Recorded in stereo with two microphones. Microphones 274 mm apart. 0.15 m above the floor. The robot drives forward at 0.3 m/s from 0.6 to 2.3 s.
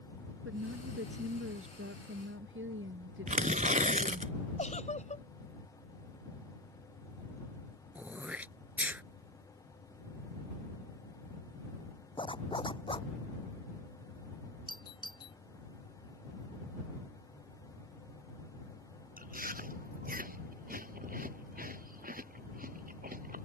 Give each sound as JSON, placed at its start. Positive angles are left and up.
{"t": 0.5, "sound": "a woman speaking", "side_deg": -55}
{"t": 3.3, "sound": "tearing paper", "side_deg": -30}
{"t": 4.6, "sound": "a giggle", "side_deg": 25}
{"t": 8.0, "sound": "throat clearing", "side_deg": -5}
{"t": 12.2, "sound": "a zipper", "side_deg": 15}
{"t": 14.7, "sound": "a doorbell", "side_deg": 15}
{"t": 19.2, "sound": "chewing", "side_deg": -30}